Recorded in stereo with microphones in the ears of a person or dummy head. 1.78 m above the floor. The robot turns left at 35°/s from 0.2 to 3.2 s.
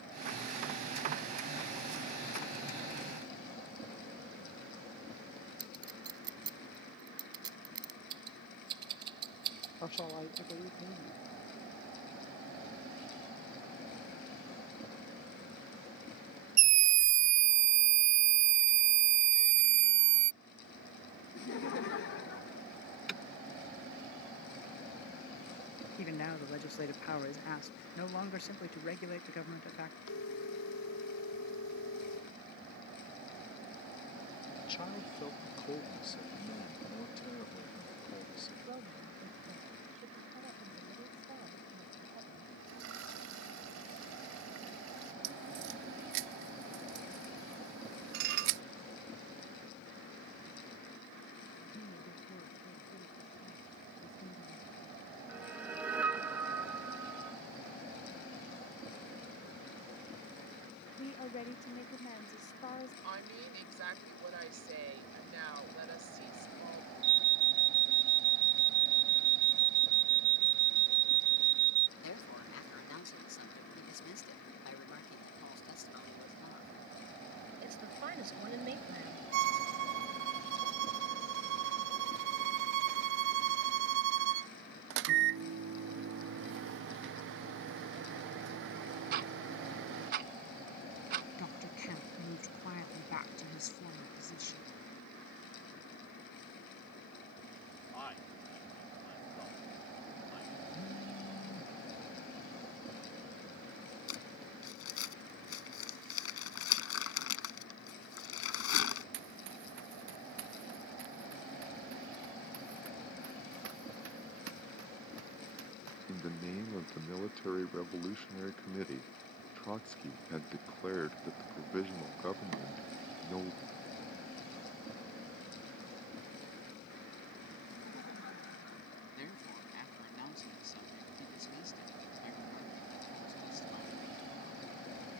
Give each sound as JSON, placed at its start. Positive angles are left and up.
{"t": 5.6, "sound": "a clink", "side_deg": -20}
{"t": 8.1, "sound": "scissors", "side_deg": -20}
{"t": 9.8, "sound": "a man speaking", "side_deg": 30}
{"t": 16.6, "sound": "a scream", "side_deg": -45}
{"t": 21.3, "sound": "laughter", "side_deg": 60}
{"t": 22.7, "sound": "an alarm", "side_deg": 5}
{"t": 26.0, "sound": "a man speaking", "side_deg": 45}
{"t": 30.1, "sound": "a phone ringing", "side_deg": 70}
{"t": 34.6, "sound": "a man speaking", "side_deg": 35}
{"t": 38.7, "sound": "a woman speaking", "side_deg": -45}
{"t": 42.6, "sound": "a toilet flushing", "side_deg": -85}
{"t": 45.2, "sound": "a crack", "side_deg": -70}
{"t": 48.1, "sound": "dishes clattering", "side_deg": -65}
{"t": 51.6, "sound": "a woman speaking", "side_deg": 50}
{"t": 55.3, "sound": "a whoosh", "side_deg": 0}
{"t": 61.0, "sound": "a woman speaking", "side_deg": 30}
{"t": 63.0, "sound": "a woman speaking", "side_deg": -70}
{"t": 67.0, "sound": "an alarm", "side_deg": -80}
{"t": 72.0, "sound": "a woman speaking", "side_deg": 80}
{"t": 77.6, "sound": "a woman speaking", "side_deg": -45}
{"t": 79.3, "sound": "a violin", "side_deg": -70}
{"t": 84.9, "sound": "a microwave", "side_deg": -65}
{"t": 89.1, "sound": "ticking", "side_deg": -45}
{"t": 91.4, "sound": "a woman speaking", "side_deg": 50}
{"t": 97.9, "sound": "a man speaking", "side_deg": 15}
{"t": 100.7, "sound": "a phone buzzing", "side_deg": 85}
{"t": 104.1, "sound": "crumpling", "side_deg": 80}
{"t": 109.1, "sound": "running footsteps", "side_deg": -60}
{"t": 116.1, "sound": "a man speaking", "side_deg": 10}
{"t": 122.5, "sound": "hammering", "side_deg": -55}
{"t": 127.6, "sound": "laughter", "side_deg": 55}
{"t": 129.1, "sound": "a woman speaking", "side_deg": 60}